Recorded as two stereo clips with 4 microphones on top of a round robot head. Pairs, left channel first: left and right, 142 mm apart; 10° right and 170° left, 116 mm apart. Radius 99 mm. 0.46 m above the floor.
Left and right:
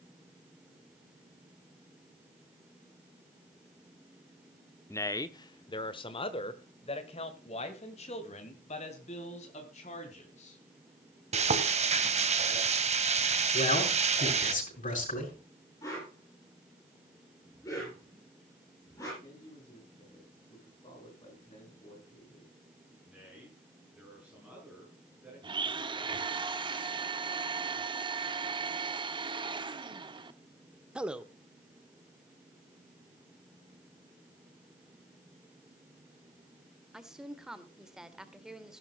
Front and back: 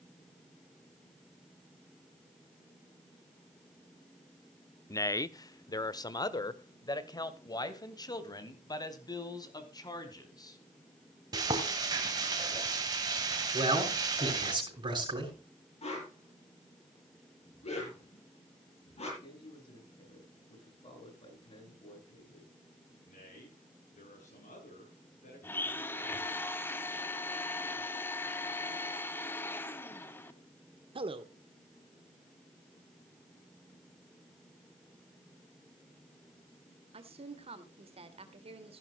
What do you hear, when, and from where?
4.9 s a man speaking: 30° left, 0.8 m; by 10.6 s 45° left, 4 m
11.3 s frying: 130° right, 1.9 m
13.5 s a man speaking: 120° left, 5.5 m
15.8 s a whoosh: 20° left, 7.5 m
19.2 s a man speaking: 30° left, 9.5 m
23.1 s a man speaking: 5° right, 10 m
25.4 s a blender: 70° right, 1.3 m
30.9 s a man speaking: 170° right, 1.1 m
36.9 s a woman speaking: 175° right, 2 m